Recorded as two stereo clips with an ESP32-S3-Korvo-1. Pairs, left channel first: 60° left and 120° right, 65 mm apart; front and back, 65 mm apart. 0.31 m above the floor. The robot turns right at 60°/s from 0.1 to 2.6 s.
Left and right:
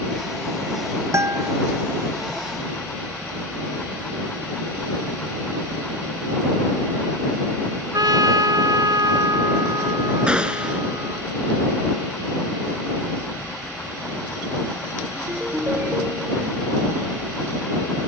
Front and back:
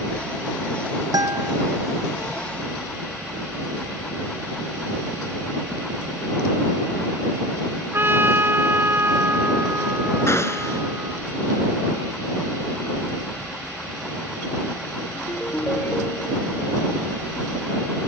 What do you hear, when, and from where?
1.1 s a guitar: 165° right; by 1.6 s 140° right
7.9 s a trumpet: 125° right
10.3 s a gunshot: 45° right
15.2 s a ringtone: 55° right